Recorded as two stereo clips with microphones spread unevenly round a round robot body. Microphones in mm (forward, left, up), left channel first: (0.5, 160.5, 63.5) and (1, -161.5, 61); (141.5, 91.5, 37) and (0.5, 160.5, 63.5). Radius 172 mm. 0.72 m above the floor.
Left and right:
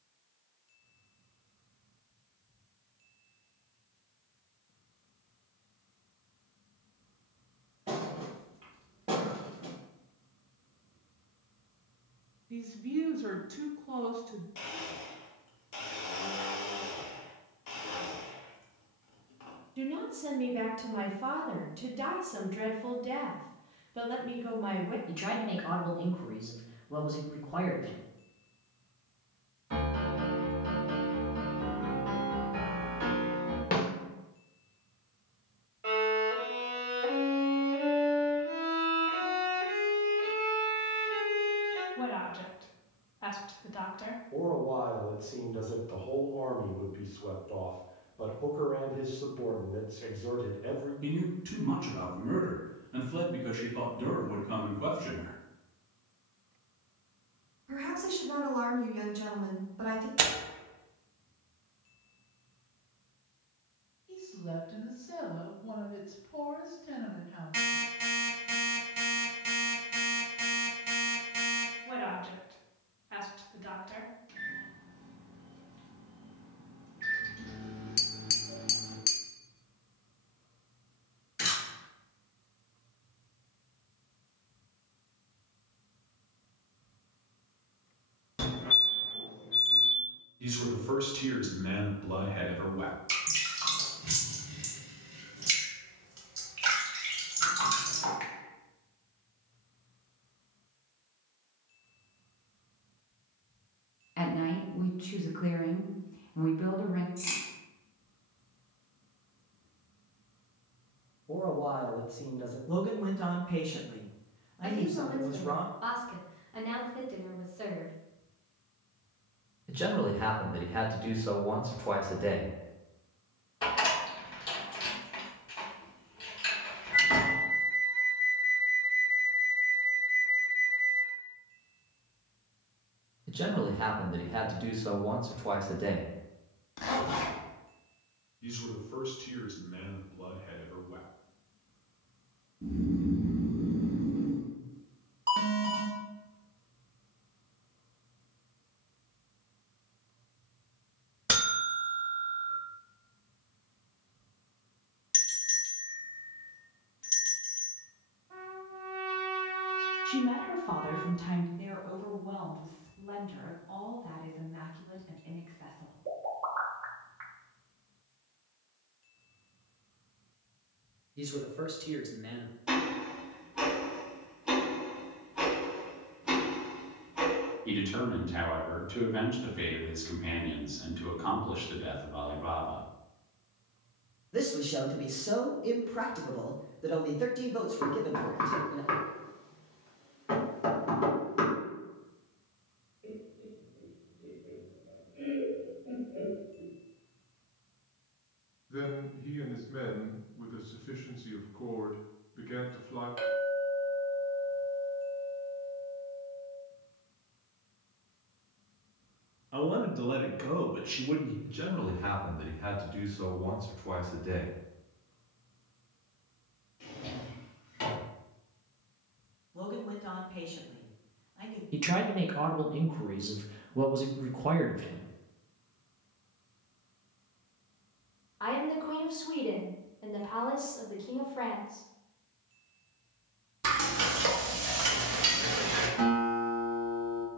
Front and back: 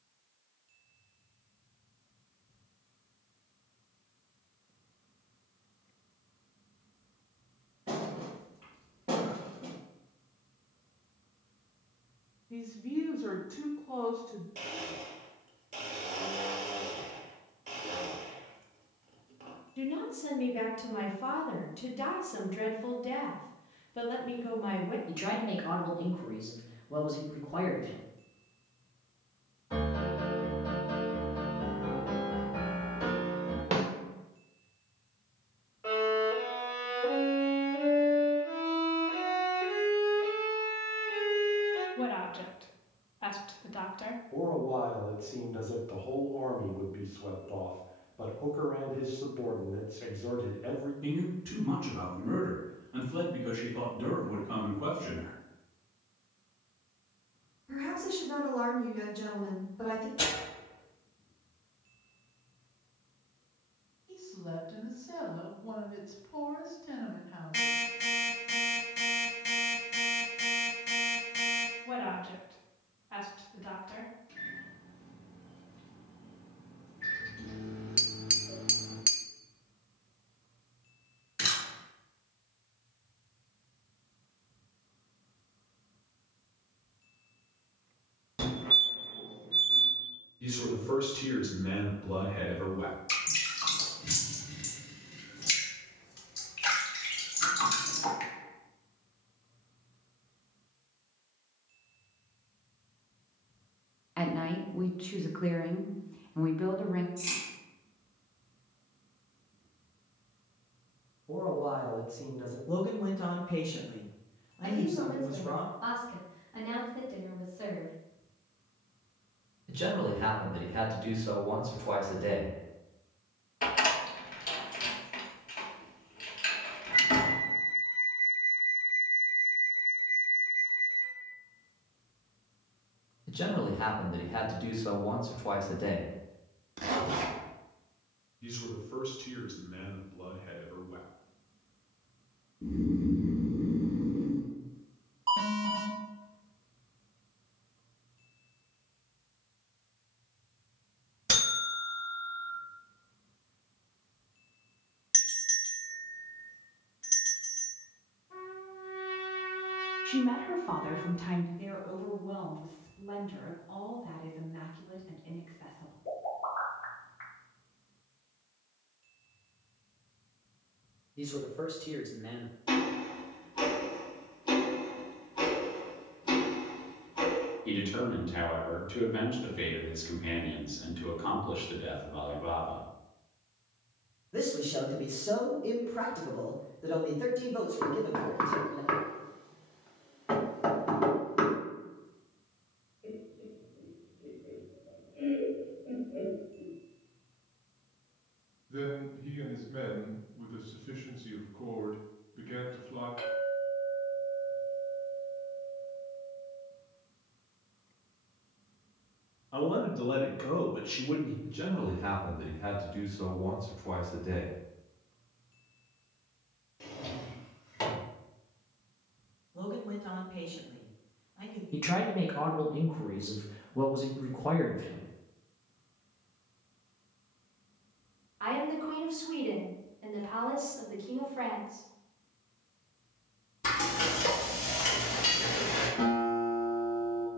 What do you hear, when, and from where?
7.9 s a thud: 155° right, 0.7 m
12.5 s a woman speaking: 65° right, 0.6 m
14.6 s a blender: 125° left, 0.6 m
19.8 s a woman speaking: 25° right, 0.7 m
25.1 s a man speaking: 5° left, 0.9 m
29.7 s a piano: 80° right, 1.0 m
33.7 s a snare drum: 135° left, 1.0 m
35.8 s a violin: 70° right, 0.8 m
42.0 s a woman speaking: 15° left, 0.6 m
44.3 s a man speaking: 30° left, 1.4 m
51.0 s a man speaking: 125° right, 1.5 m
57.7 s a woman speaking: 100° right, 0.9 m
60.2 s tearing paper: 85° right, 0.6 m
64.1 s a woman speaking: 35° left, 1.3 m
67.5 s an alarm clock: 50° right, 1.2 m
71.8 s a woman speaking: 110° right, 1.0 m
74.3 s a microwave: 100° right, 1.0 m
78.0 s tapping: 70° left, 0.6 m
81.4 s a camera shutter: 40° left, 1.5 m
88.4 s a fire alarm: 115° left, 1.7 m
90.4 s a man speaking: 100° right, 1.0 m
93.1 s dripping: 35° right, 1.1 m
98.2 s a finger snap: 5° right, 0.7 m
104.2 s a woman speaking: 40° left, 0.7 m
107.2 s a crack: 170° left, 1.2 m
111.3 s a man speaking: 35° left, 1.5 m
112.7 s a man speaking: straight ahead, 0.6 m
114.6 s a woman speaking: 135° right, 1.0 m
119.7 s a man speaking: 175° right, 0.7 m
123.6 s a door slam: 15° left, 0.8 m
126.9 s a flute: 100° left, 1.0 m
133.3 s a man speaking: 25° right, 0.5 m
136.8 s a zipper: 115° left, 0.6 m
138.4 s a man speaking: 40° left, 1.3 m
142.6 s snoring: 80° right, 0.6 m
145.3 s an alarm: 140° right, 0.8 m
151.3 s a buzzer: 175° right, 0.7 m
155.1 s a doorbell: 35° left, 1.9 m
158.3 s a trumpet: 60° right, 1.0 m
160.1 s a woman speaking: 25° left, 0.7 m
161.6 s a woman speaking: 45° right, 1.4 m
166.1 s a pop: 35° right, 0.6 m
171.2 s a man speaking: 70° right, 0.6 m
172.7 s ticking: 5° right, 0.8 m
177.7 s a man speaking: 15° right, 1.4 m
184.3 s a man speaking: straight ahead, 1.0 m
187.8 s knocking: 50° left, 1.2 m
193.0 s laughter: 50° right, 1.4 m
198.7 s a man speaking: 130° left, 1.5 m
203.2 s a clink: 115° right, 1.0 m
209.5 s a man speaking: 40° right, 0.7 m
211.4 s a man speaking: 80° right, 1.4 m
216.8 s a drawer: 50° left, 0.8 m
219.5 s a man speaking: 65° right, 1.3 m
221.7 s a man speaking: 55° right, 0.5 m
228.4 s a woman speaking: 165° left, 0.8 m
233.6 s frying: 50° right, 0.6 m
236.0 s a guitar: 95° right, 0.5 m